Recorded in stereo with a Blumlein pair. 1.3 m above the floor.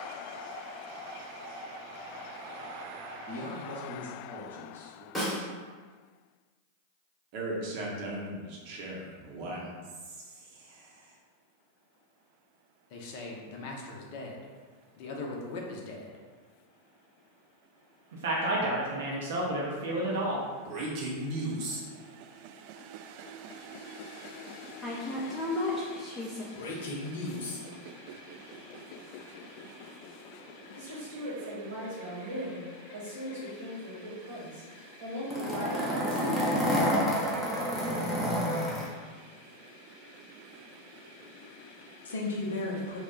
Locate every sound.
3.3 s a man speaking: 60° left, 1.0 m
5.2 s a snare drum: 10° left, 1.0 m
7.3 s a man speaking: 45° right, 0.7 m
9.8 s whispering: 45° right, 0.8 m
12.9 s a man speaking: 45° left, 0.6 m
18.1 s a man speaking: 60° right, 0.5 m
20.6 s a man speaking: 45° right, 0.7 m
24.8 s a woman speaking: 15° left, 0.5 m
26.5 s a man speaking: 60° left, 0.8 m
30.8 s a woman speaking: 55° right, 1.0 m
35.3 s a zipper: 5° left, 0.7 m
42.0 s a woman speaking: 65° left, 0.6 m